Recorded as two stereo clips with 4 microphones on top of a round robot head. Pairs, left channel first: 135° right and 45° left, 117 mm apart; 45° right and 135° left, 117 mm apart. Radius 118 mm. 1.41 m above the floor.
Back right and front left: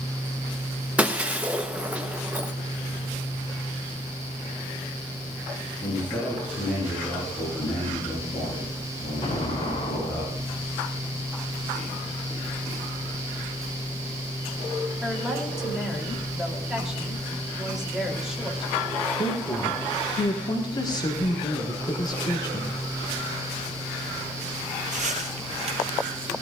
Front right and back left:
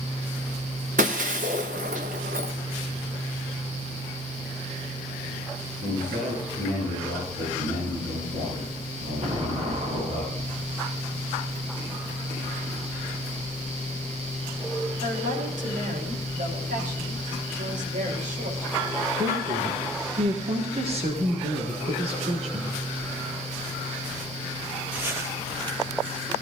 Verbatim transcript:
Her letter to Mary, though affectionate, was very short. Therefore, he appointed a certain girl for his judgment.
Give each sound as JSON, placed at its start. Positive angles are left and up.
{"t": 1.0, "sound": "breaking glass", "azimuth_deg": 125, "distance_m": 0.8}
{"t": 5.8, "sound": "a man speaking", "azimuth_deg": 150, "distance_m": 9.5}
{"t": 9.2, "sound": "an explosion", "azimuth_deg": 175, "distance_m": 6.0}
{"t": 15.0, "sound": "a woman speaking", "azimuth_deg": 130, "distance_m": 3.5}
{"t": 19.2, "sound": "a woman speaking", "azimuth_deg": 170, "distance_m": 1.7}
{"t": 24.9, "sound": "footsteps", "azimuth_deg": 60, "distance_m": 2.0}